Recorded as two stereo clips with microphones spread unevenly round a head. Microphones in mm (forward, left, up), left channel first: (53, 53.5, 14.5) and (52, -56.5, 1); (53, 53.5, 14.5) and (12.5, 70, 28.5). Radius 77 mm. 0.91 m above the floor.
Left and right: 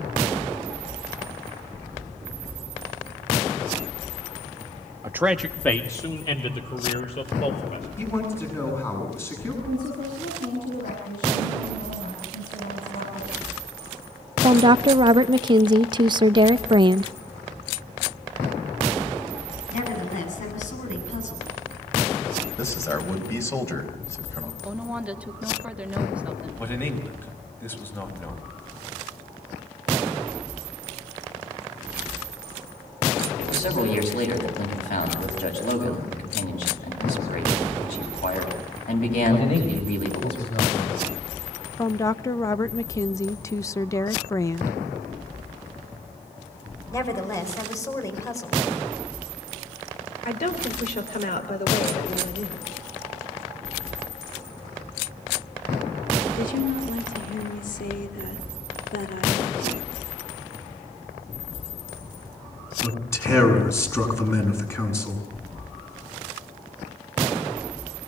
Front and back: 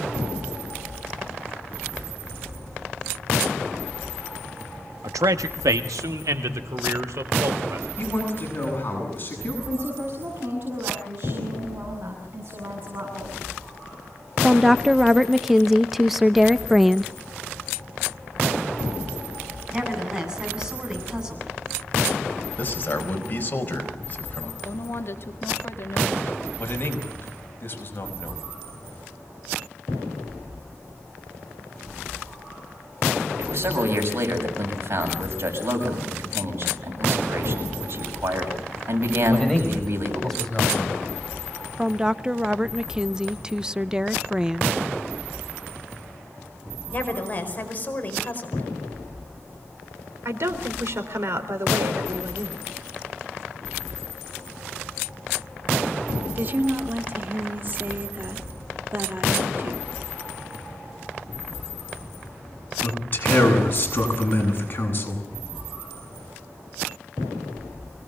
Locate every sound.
5.0 s a man speaking: 160° right, 1.2 m; by 7.9 s 140° left, 4 m
8.0 s a man speaking: 20° left, 8 m
9.7 s a woman speaking: 115° left, 7.5 m
14.4 s a woman speaking: 95° right, 0.8 m
19.7 s a woman speaking: 85° left, 9 m
22.6 s a man speaking: 25° left, 5 m
24.6 s a woman speaking: 15° right, 1.8 m
26.6 s a man speaking: 20° left, 5.5 m
33.4 s a man speaking: 130° left, 7 m
39.3 s a man speaking: 60° left, 4.5 m
41.8 s a woman speaking: 60° left, 0.7 m
46.9 s a woman speaking: 30° left, 5 m
50.2 s a woman speaking: 135° left, 3.5 m
56.4 s a woman speaking: 110° left, 2 m
62.8 s a man speaking: 25° left, 8 m